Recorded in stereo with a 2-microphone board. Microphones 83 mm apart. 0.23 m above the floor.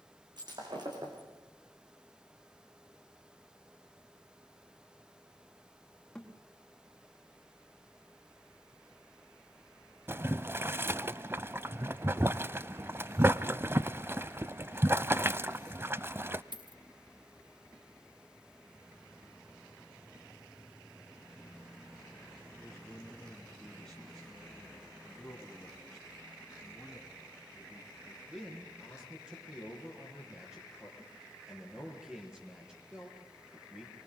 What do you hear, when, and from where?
0.4 s breaking glass: 60° right (ahead or behind), 5 m
6.2 s a thud: centre (ahead or behind), 4 m
10.1 s boiling: 30° right (ahead or behind), 0.5 m
16.5 s a dropped coin: 60° right (ahead or behind), 0.8 m
22.6 s a man speaking: 5° left (ahead or behind), 2.5 m
28.2 s a man speaking: 10° right (ahead or behind), 5.5 m